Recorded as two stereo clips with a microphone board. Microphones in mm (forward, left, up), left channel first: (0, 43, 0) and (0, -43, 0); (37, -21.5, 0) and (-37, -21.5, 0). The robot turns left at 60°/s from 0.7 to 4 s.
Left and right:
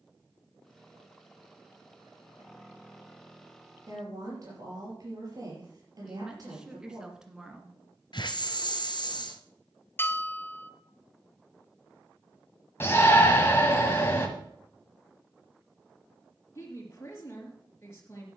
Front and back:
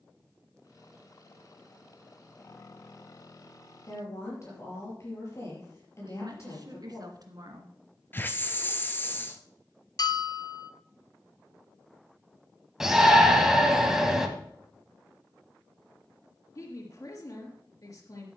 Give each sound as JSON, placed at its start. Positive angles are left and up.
{"t": 3.9, "sound": "a woman speaking", "azimuth_deg": -40, "distance_m": 5.0}
{"t": 6.0, "sound": "a woman speaking", "azimuth_deg": -170, "distance_m": 2.0}
{"t": 8.1, "sound": "a hiss", "azimuth_deg": 60, "distance_m": 1.0}
{"t": 10.0, "sound": "a bell", "azimuth_deg": 25, "distance_m": 0.6}
{"t": 12.8, "sound": "a shout", "azimuth_deg": 105, "distance_m": 1.4}
{"t": 16.6, "sound": "a woman speaking", "azimuth_deg": 30, "distance_m": 3.5}